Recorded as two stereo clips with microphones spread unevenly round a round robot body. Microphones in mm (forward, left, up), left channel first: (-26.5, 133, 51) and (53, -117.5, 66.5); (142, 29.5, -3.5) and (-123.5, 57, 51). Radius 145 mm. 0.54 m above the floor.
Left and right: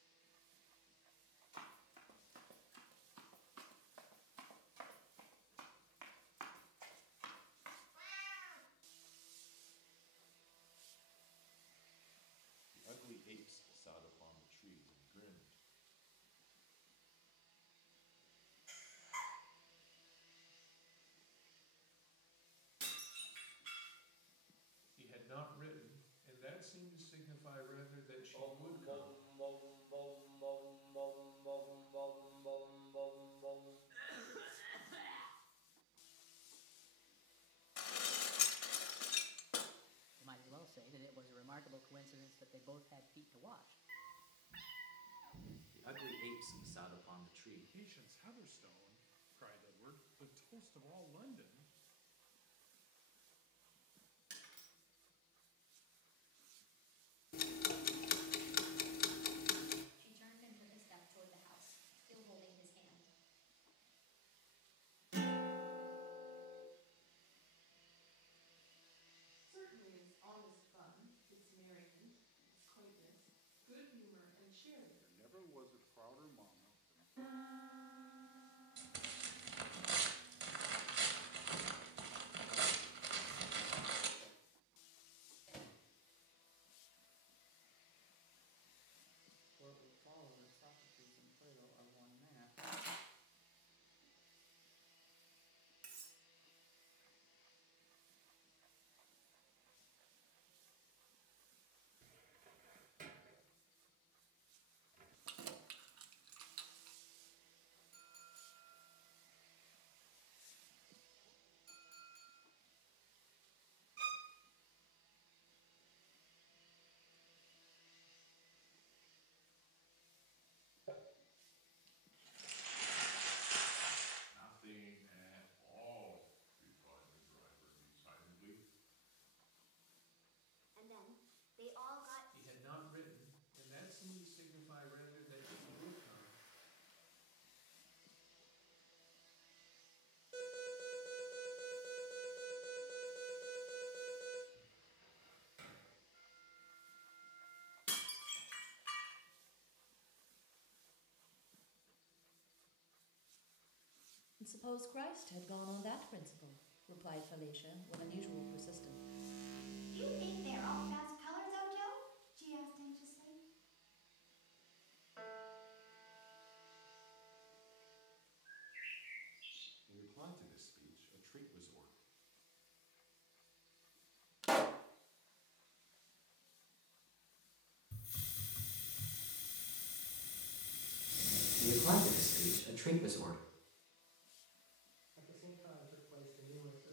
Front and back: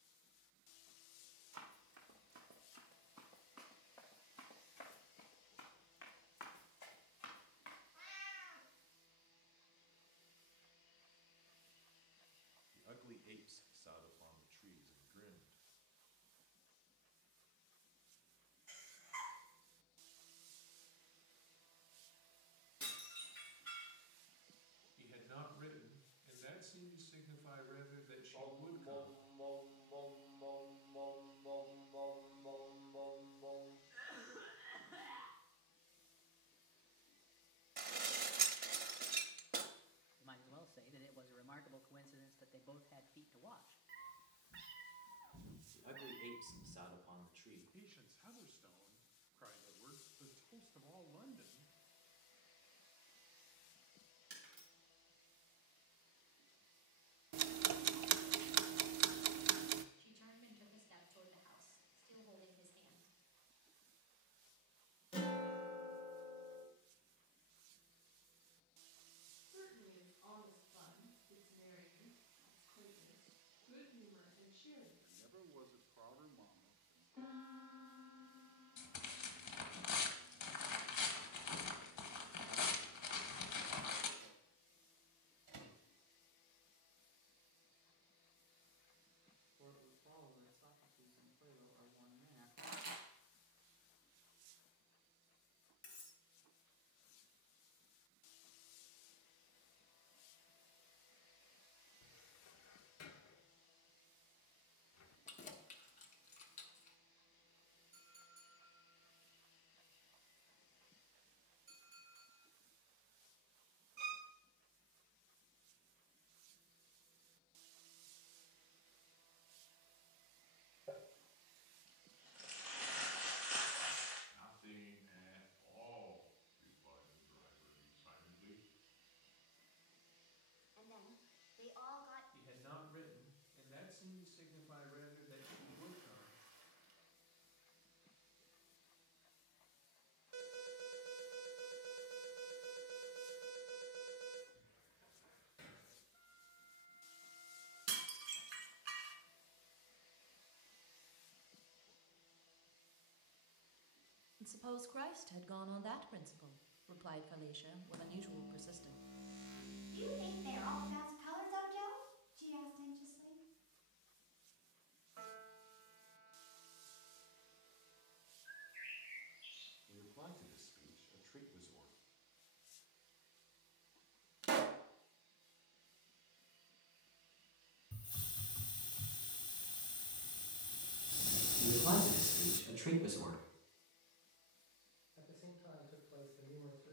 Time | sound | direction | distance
1.5 | running footsteps | 145° right | 1.6 m
7.9 | a cat meowing | 95° right | 4 m
12.7 | a man speaking | 140° left | 1.1 m
18.7 | breathing | 115° right | 4 m
22.8 | dishes clattering | 90° right | 4 m
25.0 | a man speaking | 160° right | 1.8 m
28.3 | singing | 115° right | 4 m
33.9 | a cough | 90° right | 0.9 m
37.8 | dishes clattering | 115° left | 0.8 m
40.2 | a man speaking | 10° right | 0.6 m
43.9 | a cat meowing | 130° right | 0.9 m
45.7 | a man speaking | 115° right | 1.3 m
47.7 | a man speaking | 85° right | 1.0 m
54.3 | breaking glass | 125° right | 2.5 m
57.3 | ticking | 165° left | 0.5 m
60.0 | a woman speaking | 130° right | 2.5 m
65.1 | a guitar | 50° right | 1.6 m
69.5 | a woman speaking | 75° right | 3 m
75.0 | a man speaking | 160° right | 0.9 m
77.2 | a piano | 100° right | 4.5 m
78.8 | tearing paper | 20° right | 1.2 m
84.2 | a microwave | 165° right | 1.5 m
89.6 | a man speaking | 120° right | 1.6 m
92.6 | a pop | 160° right | 3 m
95.8 | cutlery clinking | 50° right | 2 m
102.0 | a cupboard door | 10° right | 0.7 m
105.3 | keys jangling | 55° right | 0.8 m
107.9 | a clink | 120° right | 3.5 m
114.0 | a violin | 125° right | 0.7 m
120.9 | crumpling | 100° right | 2 m
124.3 | a man speaking | 130° right | 3.5 m
130.8 | a woman speaking | 35° right | 1.5 m
132.3 | a man speaking | 85° right | 2.5 m
135.3 | a splash | 150° right | 2.0 m
140.3 | an alarm | 145° right | 2 m
144.5 | a cupboard door | 80° right | 1.9 m
146.1 | a flute | 80° right | 3 m
147.9 | dishes clattering | 170° right | 1.7 m
154.4 | a woman speaking | 150° left | 0.9 m
157.9 | a microwave | 110° right | 1.5 m
159.9 | a woman speaking | 120° right | 4 m
165.2 | a piano | 170° right | 1.4 m
168.4 | a bird | 60° right | 5.5 m
169.9 | a man speaking | 90° right | 2 m
174.4 | a pop | 170° right | 0.5 m
177.9 | a hiss | 60° left | 0.9 m
181.6 | a man speaking | 115° right | 3.5 m
185.2 | a man speaking | 60° right | 2.0 m